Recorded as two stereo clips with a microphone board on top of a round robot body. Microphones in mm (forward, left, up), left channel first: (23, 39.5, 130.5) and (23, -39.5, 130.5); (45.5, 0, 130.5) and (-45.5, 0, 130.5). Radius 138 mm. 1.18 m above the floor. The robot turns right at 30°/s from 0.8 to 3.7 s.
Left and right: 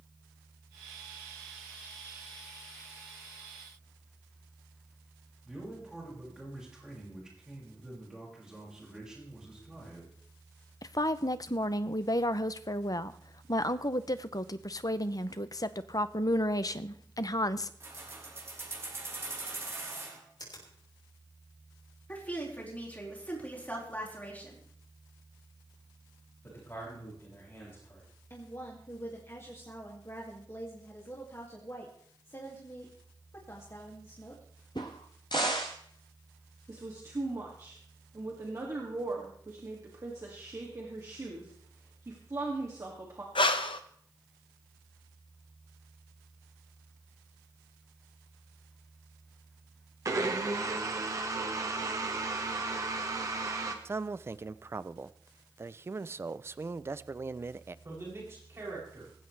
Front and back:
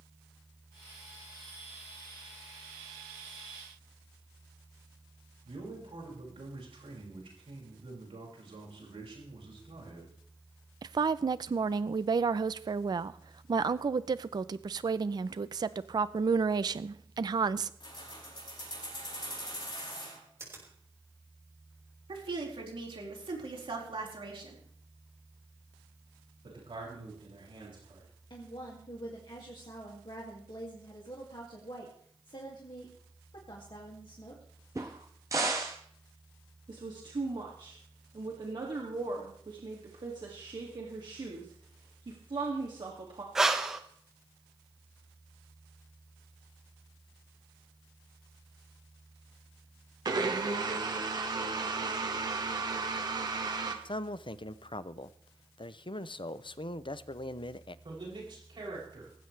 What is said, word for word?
The only part of Montgomery's training which came within the doctor's observation was his guide. At five next morning, we bade our host farewell, my uncle with difficulty persuading him to accept a proper remuneration, and Hans... Her feeling for Dmitri was simply a self-laceration. But the card moved in her hands part. And one who with an azure sow and graven blazoned had his little pouch of white, said unto me, What dost thou in this note? This was too much, and with another roar, which made the princess shake in her shoes, he flung himself upon... Some will think it improbable that a human soul swinging desperately in mid-air... From the mixed character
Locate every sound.
5.5 s a man speaking: 170° right, 6 m
10.8 s a woman speaking: 135° left, 0.5 m
17.8 s keys jangling: 35° right, 6 m
20.4 s a finger snap: 120° left, 5.5 m
22.1 s a woman speaking: 160° left, 4.5 m
26.4 s a man speaking: 160° left, 7 m
28.3 s a woman speaking: 35° left, 2.5 m
34.8 s a crack: 125° left, 0.5 m
36.7 s a woman speaking: 145° right, 2.5 m
43.4 s breathing: 95° left, 0.7 m
50.0 s a blender: 135° right, 1.5 m
53.9 s a man speaking: 30° right, 0.6 m
57.9 s a man speaking: 145° right, 7 m